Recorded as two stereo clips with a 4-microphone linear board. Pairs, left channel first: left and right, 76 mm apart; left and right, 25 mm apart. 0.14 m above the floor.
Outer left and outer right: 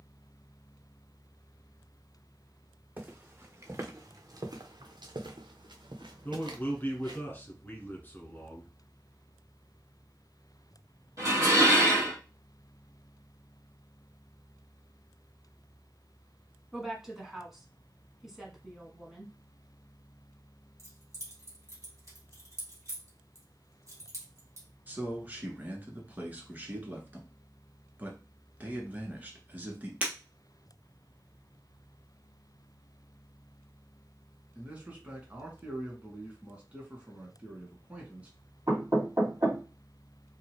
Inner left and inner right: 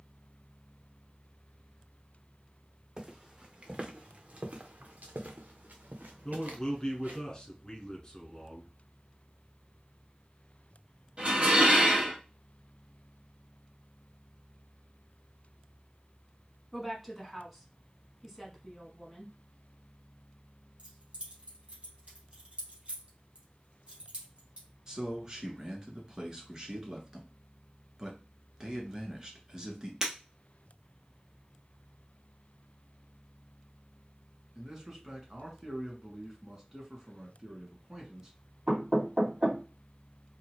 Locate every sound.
3.0 s footsteps: 25° right (ahead or behind), 1.7 m; by 7.2 s 60° right (ahead or behind), 1.8 m
6.2 s a man speaking: 25° left (ahead or behind), 1.8 m
11.2 s dishes clattering: 40° right (ahead or behind), 3 m
16.7 s a woman speaking: 5° right (ahead or behind), 1.1 m
20.8 s keys jangling: 40° right (ahead or behind), 3 m
24.9 s a man speaking: 20° right (ahead or behind), 1.5 m
30.0 s breaking glass: 20° right (ahead or behind), 1.7 m
34.5 s a man speaking: 20° right (ahead or behind), 1.7 m
38.7 s knocking: 40° right (ahead or behind), 3 m